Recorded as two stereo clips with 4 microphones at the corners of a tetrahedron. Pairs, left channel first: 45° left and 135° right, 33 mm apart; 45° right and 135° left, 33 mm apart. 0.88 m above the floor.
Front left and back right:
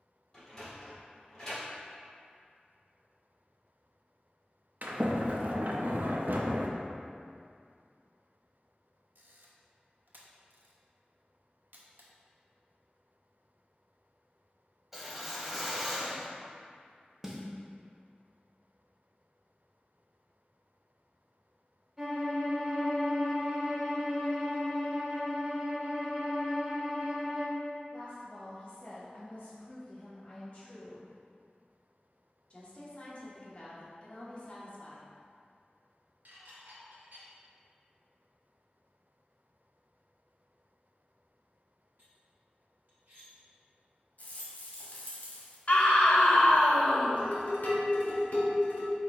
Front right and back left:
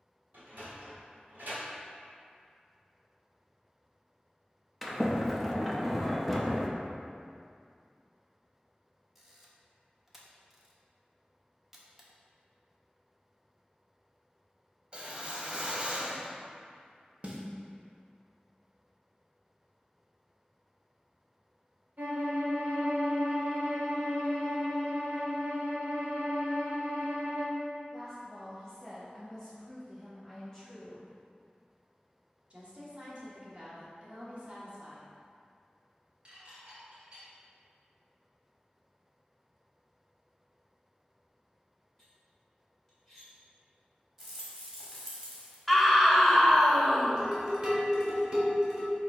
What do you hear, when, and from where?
0.3 s a sliding door: 115° left, 1.6 m
4.8 s a sliding door: 135° right, 0.5 m
9.2 s a camera shutter: 145° right, 0.7 m
14.9 s a whoosh: 145° left, 0.7 m
17.2 s a snare drum: 150° left, 0.7 m
22.0 s a violin: 145° left, 0.9 m
27.9 s a woman speaking: 55° left, 1.2 m
32.5 s a woman speaking: 95° left, 1.1 m
36.2 s dishes clattering: 165° right, 1.2 m
42.0 s cutlery clinking: 125° right, 1.6 m
44.2 s a rattle: 60° left, 1.2 m
45.7 s a scream: 55° left, 0.9 m
47.2 s dishes clattering: 75° left, 1.6 m